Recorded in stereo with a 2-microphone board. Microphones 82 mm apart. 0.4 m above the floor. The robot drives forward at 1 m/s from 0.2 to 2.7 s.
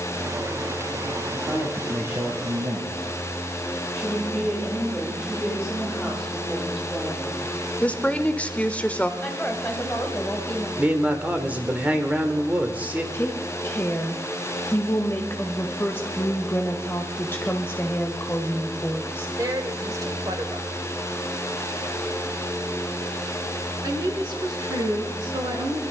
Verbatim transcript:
Make sure it's in the middle. Should it be in English? Should it be in the house? Just Brayden excused herself. At first, I thought I was walking. Me and my partners have been hanging around in the woods. Take care. He will make of the first green granite which comes to hand calling the forest. There is Mister Buttercup. I knew this was true, so I only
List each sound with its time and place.
1.4 s a man speaking: 35° right (ahead or behind), 3.5 m; by 2.9 s 50° right (ahead or behind), 3 m
4.0 s a woman speaking: 5° right (ahead or behind), 9.5 m
7.8 s a woman speaking: 15° left (ahead or behind), 0.9 m
9.2 s a woman speaking: 15° left (ahead or behind), 2 m
10.8 s a man speaking: 15° right (ahead or behind), 1.5 m
13.1 s a woman speaking: 30° left (ahead or behind), 1.7 m
19.4 s a woman speaking: 45° right (ahead or behind), 1.6 m
23.8 s a woman speaking: 60° right (ahead or behind), 4 m